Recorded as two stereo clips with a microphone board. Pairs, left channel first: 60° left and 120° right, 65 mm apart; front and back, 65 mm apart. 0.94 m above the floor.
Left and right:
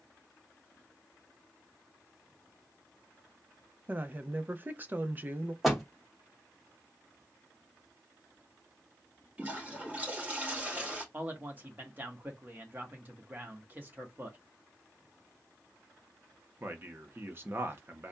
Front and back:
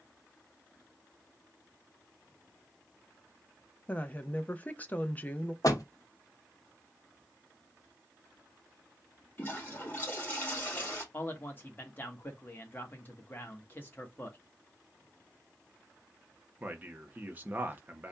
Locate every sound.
3.9 s a woman speaking: 65° right, 0.6 m
5.6 s a door slam: 30° right, 1.4 m
9.4 s a toilet flushing: 55° right, 2 m
11.1 s a man speaking: 60° right, 1.2 m
16.6 s a man speaking: 135° right, 0.8 m